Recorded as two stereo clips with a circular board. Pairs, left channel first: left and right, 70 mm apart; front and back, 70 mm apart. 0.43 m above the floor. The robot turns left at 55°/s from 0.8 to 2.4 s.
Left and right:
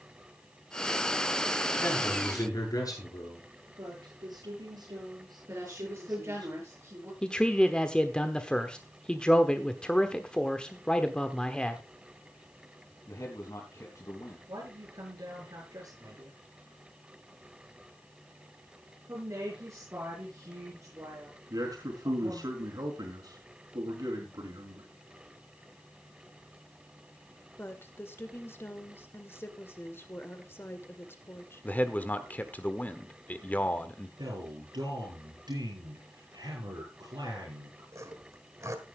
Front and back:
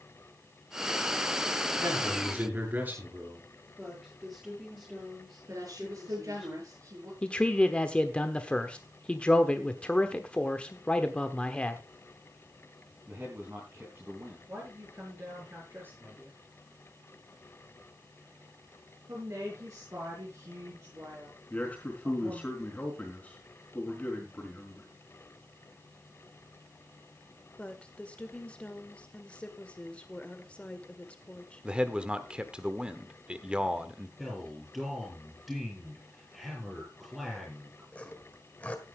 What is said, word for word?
Anthony was in her dressing room. But still sleeping, so but she was still generous. He treated it as he had done the first. He drove it with terrific force right above my head. The head was not kept to the wind. Why did you come down half dressed, my dear? From Navy's spotted huge whale. The extra food is certainly helping us, but we're getting pretty hungry. But the stooping stones and the cypresses were out of sight of its porch. The head was not kept to the wind. It yawed and... Bell, dawn, ding, hammer, clang.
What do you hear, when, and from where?
1.8 s a man speaking: 150° left, 7.5 m; by 3.5 s 115° left, 7.5 m
3.8 s a woman speaking: 100° right, 9 m
5.5 s a woman speaking: 140° right, 8.5 m
7.2 s a man speaking: 45° left, 1.1 m
13.1 s a man speaking: 120° left, 3.5 m
14.5 s a man speaking: 120° right, 8 m
19.1 s a woman speaking: 135° right, 6 m
21.5 s a man speaking: 70° right, 4 m
27.6 s a woman speaking: 65° left, 1.7 m
31.6 s a man speaking: 125° left, 1.2 m
34.2 s a man speaking: 90° right, 9 m
37.9 s sawing: 65° right, 1.6 m